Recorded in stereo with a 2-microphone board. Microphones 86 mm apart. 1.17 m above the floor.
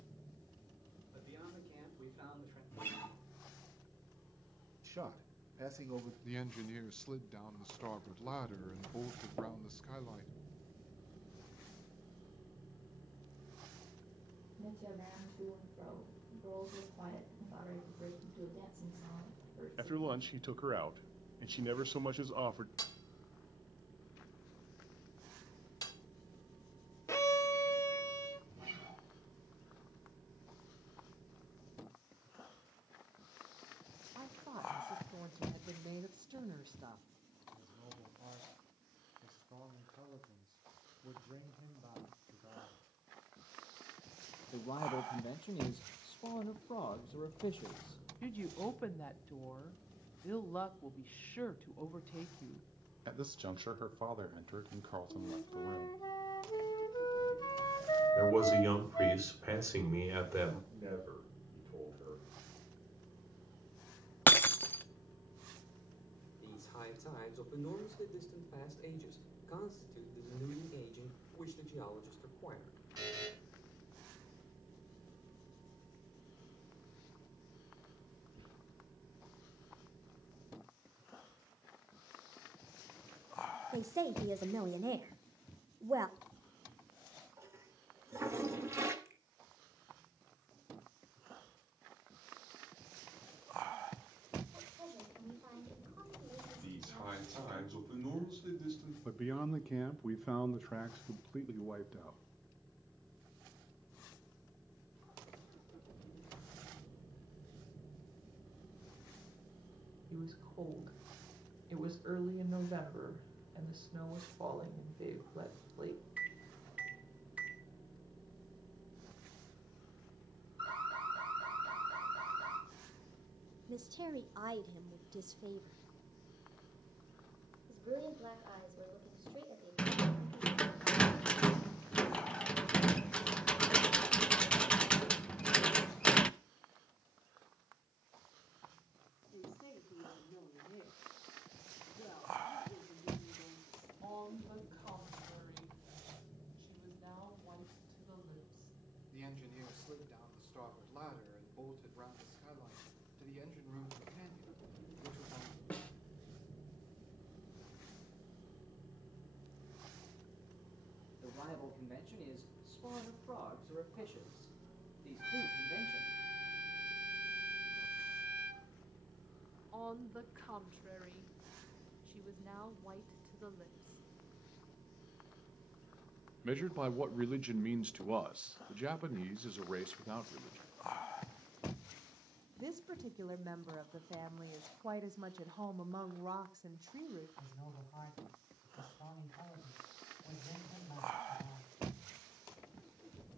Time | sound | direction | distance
1.1 | a man speaking | 60° right (ahead or behind) | 5.5 m
2.7 | a guitar | 25° left (ahead or behind) | 2 m
4.8 | a man speaking | 35° right (ahead or behind) | 1.5 m
6.2 | a man speaking | 5° left (ahead or behind) | 0.5 m
9.4 | tapping | 25° right (ahead or behind) | 1.7 m
14.6 | a woman speaking | 30° right (ahead or behind) | 8 m
19.8 | a man speaking | 60° right (ahead or behind) | 0.5 m
22.8 | hammering | 45° left (ahead or behind) | 1.1 m
27.1 | a violin | 35° left (ahead or behind) | 0.6 m
28.5 | a guitar | 40° right (ahead or behind) | 7.5 m
34.1 | a woman speaking | 60° right (ahead or behind) | 1.2 m
37.5 | a man speaking | 50° right (ahead or behind) | 1.7 m
44.5 | a man speaking | 80° left | 0.5 m
48.2 | a woman speaking | 15° left (ahead or behind) | 0.8 m
53.0 | a man speaking | 75° right (ahead or behind) | 1.3 m
55.1 | a flute | 55° left (ahead or behind) | 1.1 m
58.1 | a man speaking | 35° right (ahead or behind) | 3.5 m
60.7 | a man speaking | 60° right (ahead or behind) | 5 m
64.3 | breaking glass | 25° left (ahead or behind) | 0.6 m
66.4 | a man speaking | 40° left (ahead or behind) | 3.5 m
73.0 | a buzzer | 50° right (ahead or behind) | 6 m
78.4 | whispering | 75° right (ahead or behind) | 1.1 m
83.7 | a woman speaking | 40° right (ahead or behind) | 0.9 m
86.2 | a toilet flushing | 30° right (ahead or behind) | 1.6 m
89.0 | a finger snap | 30° right (ahead or behind) | 3 m
94.5 | a woman speaking | 35° right (ahead or behind) | 4.5 m
96.6 | a man speaking | 55° right (ahead or behind) | 8 m
99.0 | a man speaking | 5° right (ahead or behind) | 0.6 m
110.1 | a woman speaking | 70° right (ahead or behind) | 3.5 m
116.2 | a microwave | 15° right (ahead or behind) | 1.1 m
120.6 | an alarm | 65° right (ahead or behind) | 6 m
123.7 | a woman speaking | 50° right (ahead or behind) | 0.8 m
127.7 | a woman speaking | 70° right (ahead or behind) | 3.5 m
129.8 | a rattle | 15° left (ahead or behind) | 0.5 m
139.3 | a woman speaking | 40° left (ahead or behind) | 2.5 m
144.0 | a woman speaking | 70° right (ahead or behind) | 4 m
149.1 | a man speaking | 15° right (ahead or behind) | 4.5 m
155.7 | a snare drum | 15° left (ahead or behind) | 1.5 m
161.2 | a man speaking | centre (ahead or behind) | 3 m
165.2 | a trumpet | 15° right (ahead or behind) | 1.8 m
169.7 | a woman speaking | 15° right (ahead or behind) | 1.2 m
176.4 | a man speaking | 15° right (ahead or behind) | 0.7 m
182.6 | a woman speaking | 50° right (ahead or behind) | 0.9 m
187.4 | a man speaking | 45° left (ahead or behind) | 3.5 m